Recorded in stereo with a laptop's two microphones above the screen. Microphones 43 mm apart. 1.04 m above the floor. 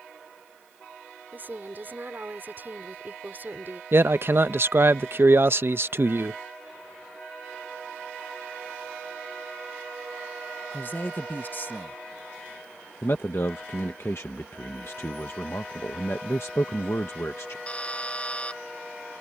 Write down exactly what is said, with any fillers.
This end is not always attained with equal certainty. Yet I cannot describe the curiosities to you. Jose the Beast Slayer. The method of communication between these two was remarkable in that their spoken words were exchanged.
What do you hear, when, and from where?
1.3 s a woman speaking: 45° right (ahead or behind)
3.9 s a man speaking: 55° right (ahead or behind)
10.7 s a man speaking: 40° left (ahead or behind)
13.0 s a man speaking: 60° left (ahead or behind)
17.7 s a buzzer: 30° left (ahead or behind)